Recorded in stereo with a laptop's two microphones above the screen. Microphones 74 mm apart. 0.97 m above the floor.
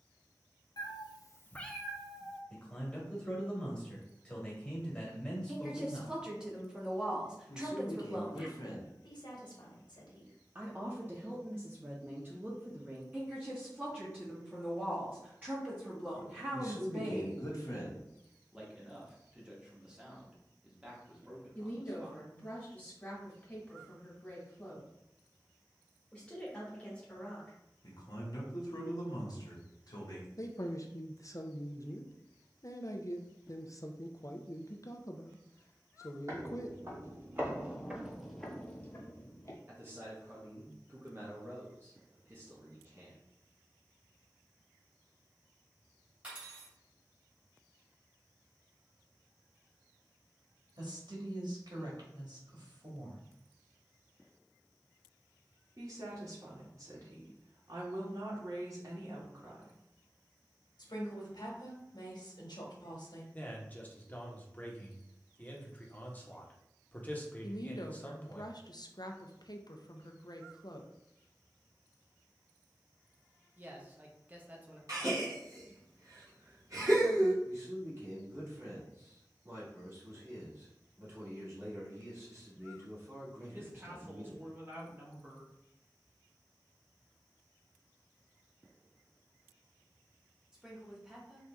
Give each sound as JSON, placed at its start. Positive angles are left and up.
{"t": 0.8, "sound": "a cat meowing", "side_deg": 70, "distance_m": 0.7}
{"t": 2.5, "sound": "a man speaking", "side_deg": 15, "distance_m": 1.3}
{"t": 5.5, "sound": "a woman speaking", "side_deg": -10, "distance_m": 1.5}
{"t": 7.5, "sound": "a man speaking", "side_deg": 60, "distance_m": 1.1}
{"t": 9.0, "sound": "a woman speaking", "side_deg": 80, "distance_m": 1.6}
{"t": 10.6, "sound": "a woman speaking", "side_deg": -25, "distance_m": 0.6}
{"t": 13.1, "sound": "a woman speaking", "side_deg": -25, "distance_m": 1.8}
{"t": 16.5, "sound": "a man speaking", "side_deg": 55, "distance_m": 1.3}
{"t": 18.5, "sound": "a man speaking", "side_deg": -10, "distance_m": 1.7}
{"t": 21.6, "sound": "a woman speaking", "side_deg": 20, "distance_m": 1.5}
{"t": 26.1, "sound": "a woman speaking", "side_deg": 15, "distance_m": 1.3}
{"t": 27.8, "sound": "a man speaking", "side_deg": 65, "distance_m": 1.8}
{"t": 30.4, "sound": "a man speaking", "side_deg": 45, "distance_m": 0.6}
{"t": 36.3, "sound": "footsteps", "side_deg": -45, "distance_m": 1.7}
{"t": 39.7, "sound": "a man speaking", "side_deg": -30, "distance_m": 1.1}
{"t": 46.2, "sound": "cutlery clinking", "side_deg": -20, "distance_m": 2.5}
{"t": 50.8, "sound": "a woman speaking", "side_deg": -70, "distance_m": 1.8}
{"t": 55.8, "sound": "a woman speaking", "side_deg": -50, "distance_m": 2.0}
{"t": 60.8, "sound": "a woman speaking", "side_deg": 70, "distance_m": 1.6}
{"t": 63.3, "sound": "a man speaking", "side_deg": 20, "distance_m": 1.2}
{"t": 67.4, "sound": "a woman speaking", "side_deg": 65, "distance_m": 0.6}
{"t": 73.6, "sound": "a man speaking", "side_deg": -20, "distance_m": 1.0}
{"t": 74.9, "sound": "a gasp", "side_deg": -50, "distance_m": 2.0}
{"t": 77.4, "sound": "a man speaking", "side_deg": -40, "distance_m": 2.5}
{"t": 83.5, "sound": "a woman speaking", "side_deg": -30, "distance_m": 1.6}
{"t": 90.5, "sound": "a woman speaking", "side_deg": -10, "distance_m": 1.7}